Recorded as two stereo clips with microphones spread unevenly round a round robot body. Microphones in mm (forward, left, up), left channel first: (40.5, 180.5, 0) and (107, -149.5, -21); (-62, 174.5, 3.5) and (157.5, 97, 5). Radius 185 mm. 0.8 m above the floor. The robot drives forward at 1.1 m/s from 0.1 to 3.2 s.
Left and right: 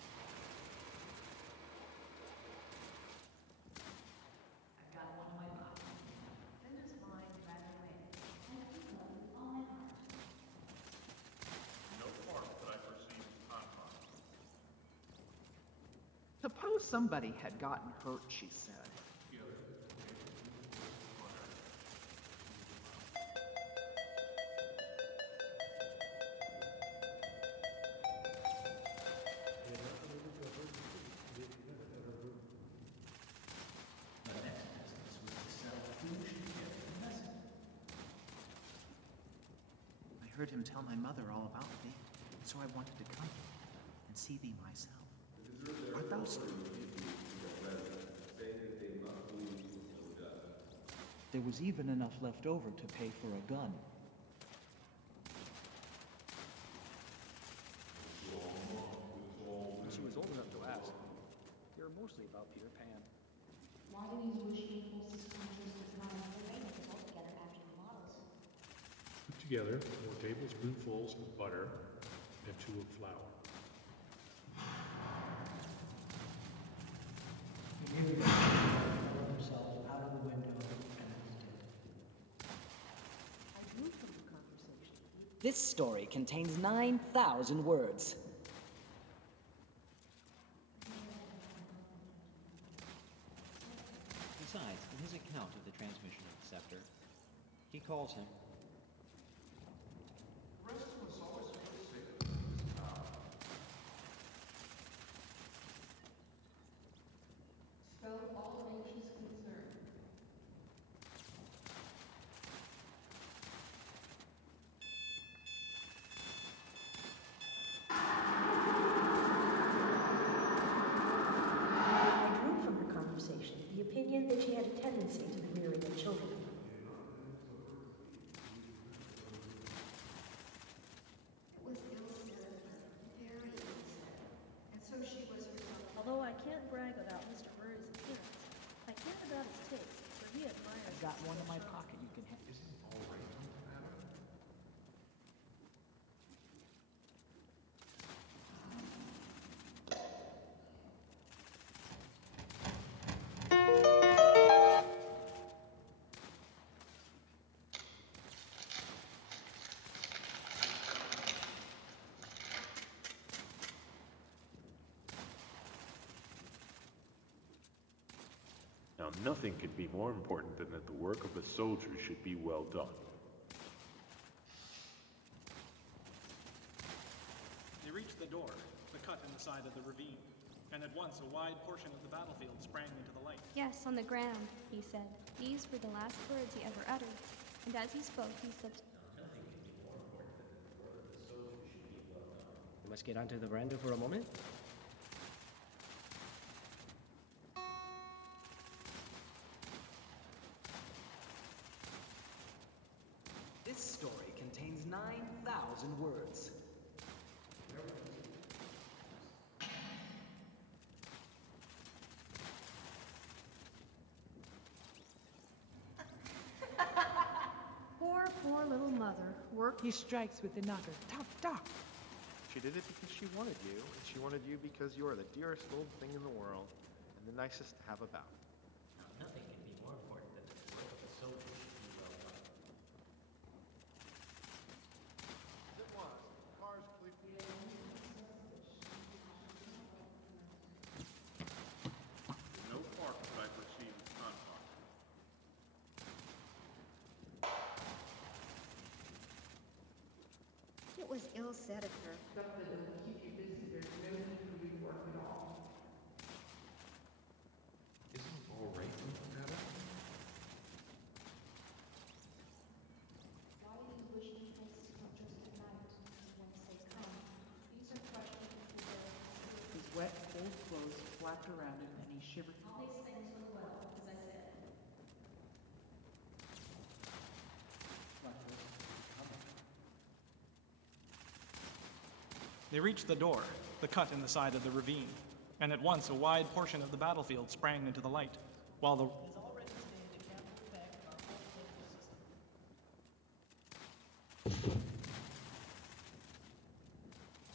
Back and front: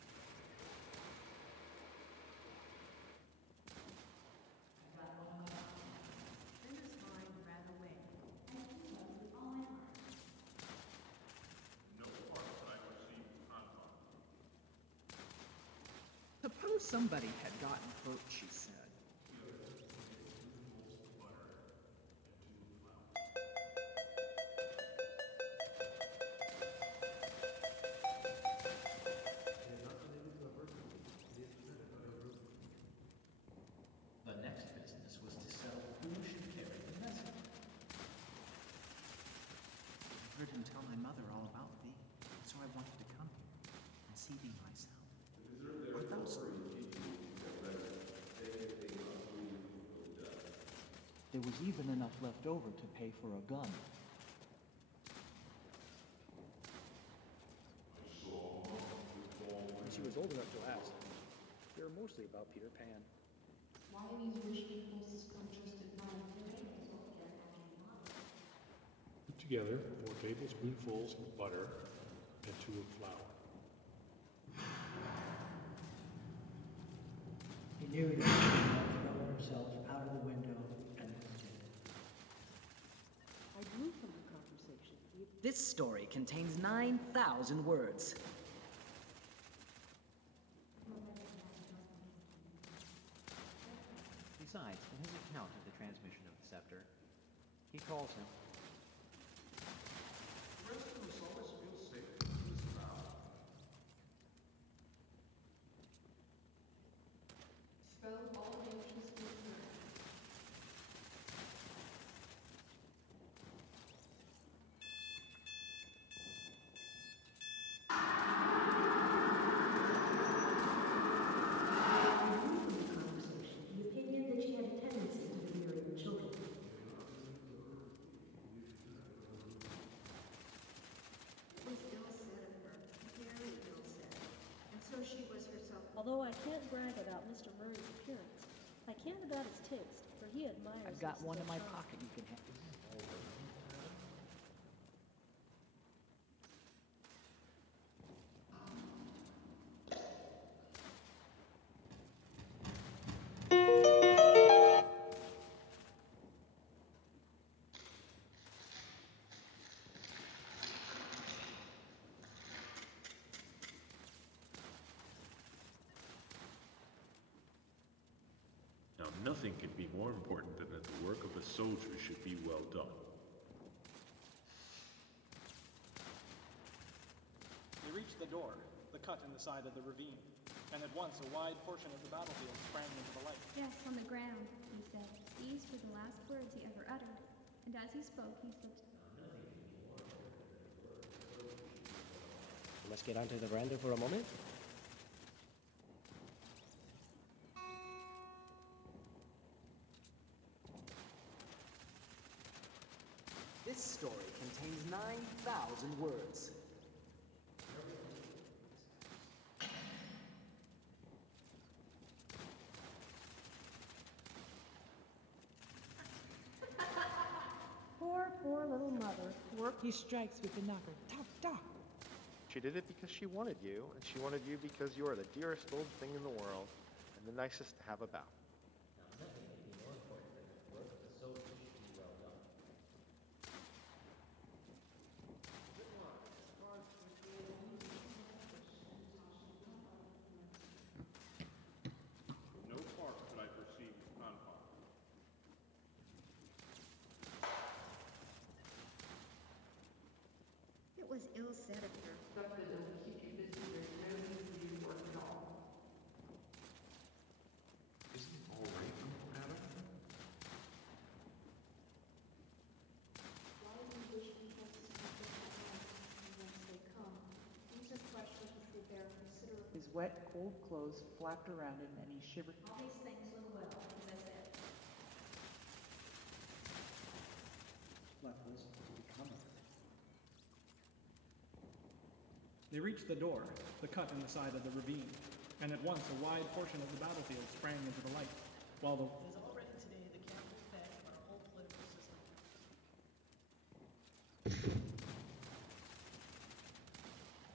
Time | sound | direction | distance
4.8 | a man speaking | 80° right | 10 m
6.6 | a woman speaking | 125° left | 7.5 m
8.5 | a woman speaking | 150° right | 7 m
11.8 | a man speaking | 45° right | 4 m
16.4 | a woman speaking | 15° left | 0.7 m
19.1 | a man speaking | 55° right | 6.5 m
23.1 | a ringtone | 80° left | 2.0 m
29.6 | a man speaking | 150° right | 2.0 m
34.2 | a man speaking | 160° left | 5.5 m
40.2 | a man speaking | 35° right | 1.1 m
45.4 | a man speaking | 140° right | 9.5 m
51.3 | a man speaking | 135° right | 0.5 m
57.9 | a man speaking | 170° left | 8 m
59.8 | a man speaking | 125° left | 0.8 m
63.9 | a woman speaking | straight behind | 7 m
66.3 | a woman speaking | 85° right | 5 m
69.3 | a man speaking | 45° left | 1.7 m
74.5 | a door slam | 110° left | 5.5 m
77.8 | a man speaking | 105° left | 5.5 m
83.5 | a woman speaking | 95° left | 1.4 m
85.4 | a man speaking | 10° right | 0.8 m
90.8 | a woman speaking | 165° left | 9 m
94.4 | a man speaking | 85° right | 0.7 m
100.6 | a man speaking | 135° left | 7 m
102.2 | a thud | 175° left | 1.7 m
107.8 | a woman speaking | straight behind | 6 m
114.8 | an alarm clock | 155° right | 0.9 m
117.9 | a siren | 170° left | 2.5 m
122.2 | a woman speaking | 80° right | 3.5 m
126.6 | a man speaking | 85° right | 7 m
131.5 | a woman speaking | 130° left | 8 m
136.0 | a woman speaking | 95° left | 1.4 m
140.8 | a man speaking | 70° left | 0.7 m
142.5 | a man speaking | 115° right | 2.5 m
148.3 | dripping | 160° left | 7.5 m
149.9 | a pop | 135° right | 3 m
151.8 | a rattle | 55° right | 1.9 m
153.5 | a piano | 105° left | 0.6 m
157.7 | crumpling | 100° right | 2.5 m
162.8 | a gunshot | 40° right | 1.5 m
169.0 | a man speaking | 5° left | 1.2 m
174.4 | tearing paper | 150° right | 6.5 m
177.8 | a man speaking | 50° left | 1.6 m
183.6 | a woman speaking | 60° right | 0.8 m
188.9 | a man speaking | 90° right | 9.5 m
192.8 | a man speaking | 130° left | 0.6 m
197.6 | a guitar | 60° right | 3 m
203.7 | a man speaking | 55° left | 2.0 m
207.7 | a man speaking | 175° right | 8.5 m
209.6 | cutlery clinking | 155° left | 7.5 m
215.7 | laughter | 60° right | 2 m
218.0 | a woman speaking | 95° right | 0.8 m
219.8 | a woman speaking | straight ahead | 0.6 m
222.5 | a man speaking | 65° left | 0.6 m
229.0 | a man speaking | 120° right | 3 m
235.7 | a man speaking | 80° right | 2 m
237.2 | a woman speaking | 170° left | 7 m
240.9 | running footsteps | 45° left | 0.8 m
242.5 | a man speaking | 135° right | 1.2 m
247.4 | a clap | 150° right | 1.7 m
251.0 | a woman speaking | 10° left | 1.5 m
252.3 | a woman speaking | 165° left | 3 m
258.1 | a man speaking | 165° left | 2 m
263.6 | a woman speaking | 120° left | 3 m
269.7 | a woman speaking | 55° left | 1.3 m
272.6 | a woman speaking | 150° left | 8.5 m
278.2 | a man speaking | 120° left | 1.7 m
282.7 | a man speaking | 70° right | 0.6 m
289.2 | a man speaking | 135° left | 3.5 m
294.4 | a thud | 25° left | 1.1 m